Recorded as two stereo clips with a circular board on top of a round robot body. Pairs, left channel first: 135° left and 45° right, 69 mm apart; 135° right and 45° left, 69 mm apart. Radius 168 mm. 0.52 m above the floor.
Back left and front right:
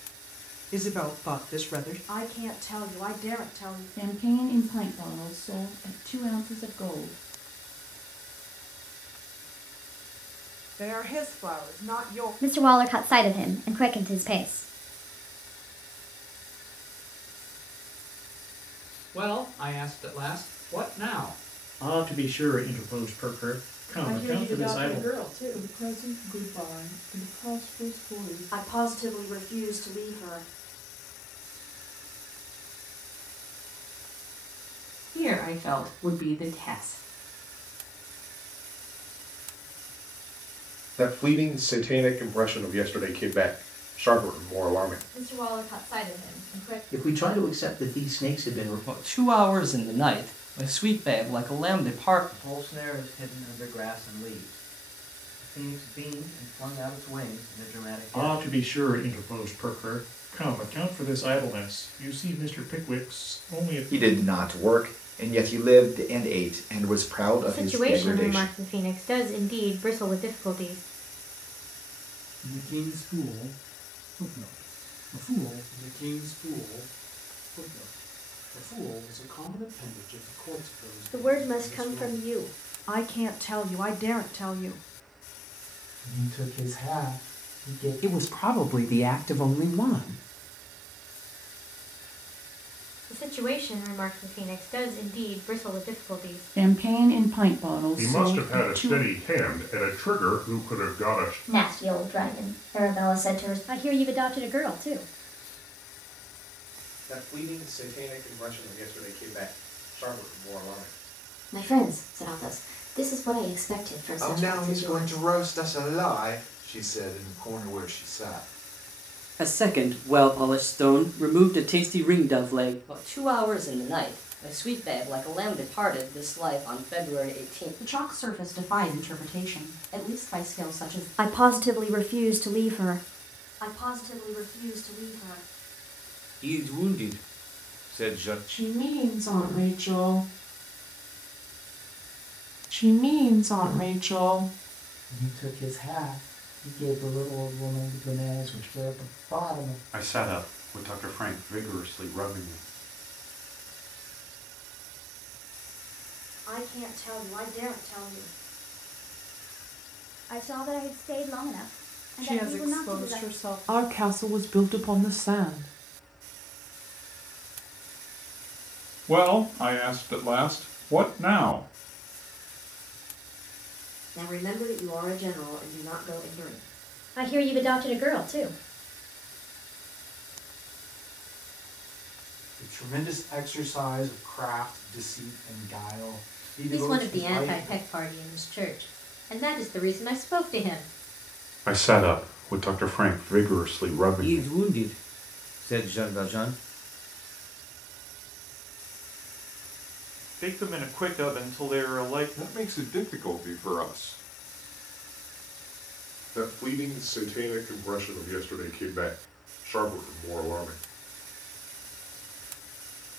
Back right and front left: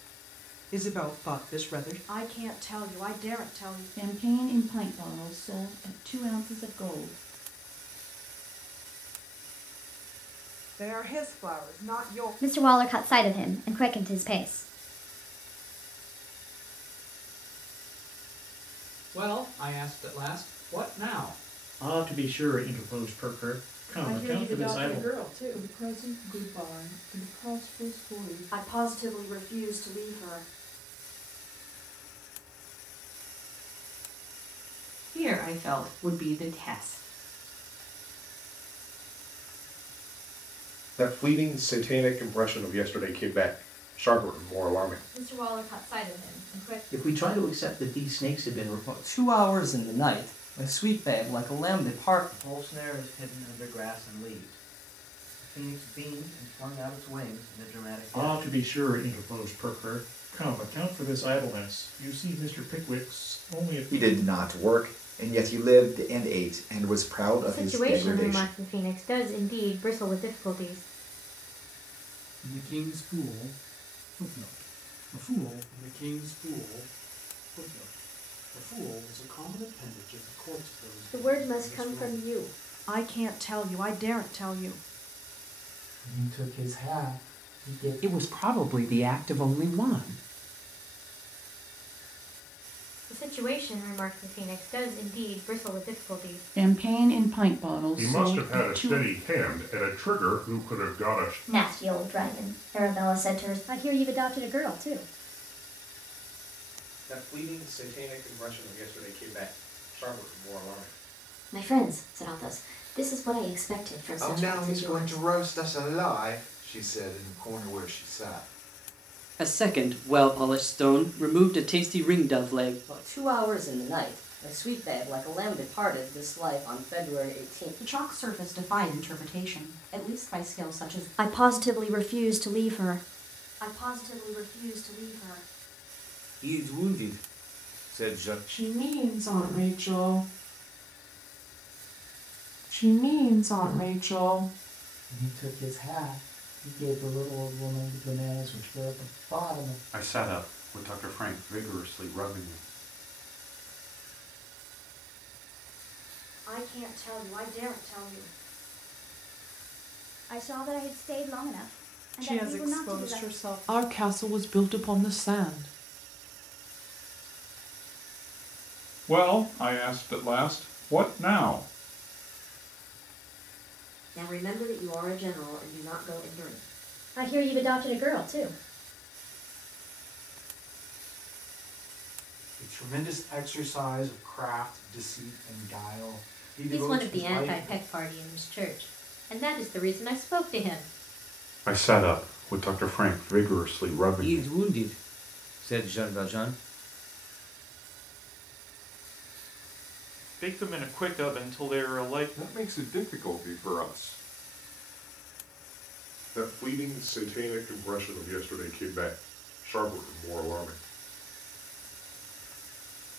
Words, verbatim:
Isabel thought this rather... I can't tell you. I daren't tell you. Champagne in pint bottles sold at two ounces of gold. They are his flowers, not yours. Mister Waller caught sight of him and quickened his pace. Well, I asked at last, what now? Ah, to be sure, interposed Perker. Come, account for this idle. Girl, too. For the present, goodbye, and a prosperous voyage. I positively refuse to leave her. Here, I felt, would be the test. That fleeting, satanic impression of yesterday came back, sharper and more alarming. Mister Waller caught sight of him and quick. If we try to accept that these snakes had been reported two hours in the night, my sweet babe, like a lamb depart. The whole snare is hidden under grass and leaves. The phoenix beamed and flung out its wings in a dramatic Ah, to be sure, interposed Perker. Come, account for this idleness. You see, Mister Pickwick's only a... He did not work, and yet he lived and ate, and was proud of his degradation. The situation, remarked the phoenix, does indeed bristle with difficulties. And the king's fool, footnote. The fool, and the king's fool, footnote. The fool is a common appendage of the court's code. The word must come from you. I can't tell you. I daren't tell you. When he took his hat, he did. It was probably the act of only one. The situation, remarked the phoenix, does indeed bristle with difficulties. Champagne in pint bottles. He must have had a steady hand and a trigger who could have got a... Nasty old dragon, Arabella said to her. I hear you've adopted a girl, too. That fleeting, satanic impression of yesterday came back, sharper and more alarming. My friends, said Athos, this is what I expected from such a... Oh, now he's going to roast us alive, she said in the corner where she sat. A second, well-polished stone removed a tasty ring-dove leg. About two hours in the night, my sweet babe, like a lamb, departed this life on February eighteenth. The chalk surface defied interpretation, at least by skill such as... I positively refuse to leave her. I positively refuse to leave her. He is wounded, said Jacques. She means, Aunt Rachel. She means, Aunt Rachel. When he took his hat, he gave the little old woman the bananas which were at the bottom of... I sat up, with Doctor Frank vigorously rubbing me. I can't tell you. I daren't tell you. I saw that I had stayed long enough. And she that has we exposed herself. Our castle was built upon the sand. Well, I asked at last, what now? Now remember that you are a general and do not go ignorant. I hear you've adopted a girl, too. A tremendous exercise of craft, deceit, and guile. He He's one of the anti-peck party in this church, and that is the reason I spoke to him. I sat up, with Doctor Frank vigorously rubbing me. He is wounded, said Jean Valjean. Bake them in a quick oven until they are alike. That makes a difficulty for us. That fleeting, satanic impression of yesterday came back, sharper and more alarming.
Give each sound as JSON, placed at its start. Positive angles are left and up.
{"t": 0.7, "sound": "a woman speaking", "azimuth_deg": -175, "distance_m": 1.0}
{"t": 2.1, "sound": "a woman speaking", "azimuth_deg": 125, "distance_m": 1.3}
{"t": 4.0, "sound": "a woman speaking", "azimuth_deg": 115, "distance_m": 1.0}
{"t": 10.8, "sound": "a woman speaking", "azimuth_deg": 5, "distance_m": 0.9}
{"t": 12.4, "sound": "a woman speaking", "azimuth_deg": -85, "distance_m": 0.6}
{"t": 19.1, "sound": "a man speaking", "azimuth_deg": 55, "distance_m": 2.0}
{"t": 21.8, "sound": "a man speaking", "azimuth_deg": 105, "distance_m": 1.8}
{"t": 24.0, "sound": "a woman speaking", "azimuth_deg": 120, "distance_m": 2.0}
{"t": 25.5, "sound": "a woman speaking", "azimuth_deg": 95, "distance_m": 1.4}
{"t": 28.5, "sound": "a woman speaking", "azimuth_deg": 175, "distance_m": 1.6}
{"t": 35.1, "sound": "a woman speaking", "azimuth_deg": 120, "distance_m": 1.8}
{"t": 41.0, "sound": "a man speaking", "azimuth_deg": -90, "distance_m": 1.2}
{"t": 45.1, "sound": "a woman speaking", "azimuth_deg": 125, "distance_m": 2.5}
{"t": 46.9, "sound": "a man speaking", "azimuth_deg": 160, "distance_m": 1.4}
{"t": 48.9, "sound": "a man speaking", "azimuth_deg": -120, "distance_m": 0.9}
{"t": 52.3, "sound": "a man speaking", "azimuth_deg": 90, "distance_m": 2.0}
{"t": 58.1, "sound": "a man speaking", "azimuth_deg": 50, "distance_m": 1.7}
{"t": 63.9, "sound": "a man speaking", "azimuth_deg": 15, "distance_m": 1.0}
{"t": 67.5, "sound": "a woman speaking", "azimuth_deg": -130, "distance_m": 0.8}
{"t": 72.4, "sound": "a man speaking", "azimuth_deg": -45, "distance_m": 1.6}
{"t": 75.7, "sound": "a man speaking", "azimuth_deg": 145, "distance_m": 1.9}
{"t": 81.1, "sound": "a woman speaking", "azimuth_deg": -150, "distance_m": 0.8}
{"t": 82.9, "sound": "a woman speaking", "azimuth_deg": 150, "distance_m": 0.9}
{"t": 86.0, "sound": "a woman speaking", "azimuth_deg": 60, "distance_m": 2.0}
{"t": 88.0, "sound": "a woman speaking", "azimuth_deg": 100, "distance_m": 0.8}
{"t": 93.1, "sound": "a woman speaking", "azimuth_deg": 180, "distance_m": 1.4}
{"t": 96.6, "sound": "a woman speaking", "azimuth_deg": -10, "distance_m": 0.8}
{"t": 98.0, "sound": "a man speaking", "azimuth_deg": 95, "distance_m": 1.1}
{"t": 101.5, "sound": "a woman speaking", "azimuth_deg": 125, "distance_m": 2.0}
{"t": 103.7, "sound": "a woman speaking", "azimuth_deg": 20, "distance_m": 0.9}
{"t": 107.1, "sound": "a man speaking", "azimuth_deg": 135, "distance_m": 1.8}
{"t": 111.5, "sound": "a woman speaking", "azimuth_deg": 130, "distance_m": 2.0}
{"t": 114.2, "sound": "a man speaking", "azimuth_deg": 160, "distance_m": 1.8}
{"t": 119.4, "sound": "a man speaking", "azimuth_deg": -25, "distance_m": 0.9}
{"t": 122.9, "sound": "a man speaking", "azimuth_deg": 35, "distance_m": 1.1}
{"t": 127.8, "sound": "a woman speaking", "azimuth_deg": 125, "distance_m": 1.6}
{"t": 131.2, "sound": "a woman speaking", "azimuth_deg": -30, "distance_m": 0.7}
{"t": 133.6, "sound": "a woman speaking", "azimuth_deg": 120, "distance_m": 2.5}
{"t": 136.4, "sound": "a man speaking", "azimuth_deg": 20, "distance_m": 0.9}
{"t": 138.5, "sound": "a woman speaking", "azimuth_deg": 130, "distance_m": 1.7}
{"t": 142.7, "sound": "a woman speaking", "azimuth_deg": -125, "distance_m": 1.0}
{"t": 145.1, "sound": "a woman speaking", "azimuth_deg": 55, "distance_m": 2.0}
{"t": 149.9, "sound": "a man speaking", "azimuth_deg": 15, "distance_m": 1.5}
{"t": 156.5, "sound": "a woman speaking", "azimuth_deg": 120, "distance_m": 2.5}
{"t": 160.3, "sound": "a woman speaking", "azimuth_deg": 130, "distance_m": 1.0}
{"t": 162.2, "sound": "a woman speaking", "azimuth_deg": 115, "distance_m": 1.2}
{"t": 163.7, "sound": "a woman speaking", "azimuth_deg": -45, "distance_m": 0.8}
{"t": 169.1, "sound": "a man speaking", "azimuth_deg": -80, "distance_m": 1.0}
{"t": 174.2, "sound": "a woman speaking", "azimuth_deg": 160, "distance_m": 1.5}
{"t": 177.2, "sound": "a woman speaking", "azimuth_deg": 50, "distance_m": 1.4}
{"t": 182.6, "sound": "a man speaking", "azimuth_deg": 115, "distance_m": 2.5}
{"t": 186.7, "sound": "a woman speaking", "azimuth_deg": 165, "distance_m": 1.1}
{"t": 191.7, "sound": "a man speaking", "azimuth_deg": -120, "distance_m": 1.0}
{"t": 194.2, "sound": "a man speaking", "azimuth_deg": 160, "distance_m": 0.7}
{"t": 200.4, "sound": "a man speaking", "azimuth_deg": -40, "distance_m": 1.0}
{"t": 202.4, "sound": "a man speaking", "azimuth_deg": 180, "distance_m": 0.9}
{"t": 206.3, "sound": "a man speaking", "azimuth_deg": 170, "distance_m": 1.5}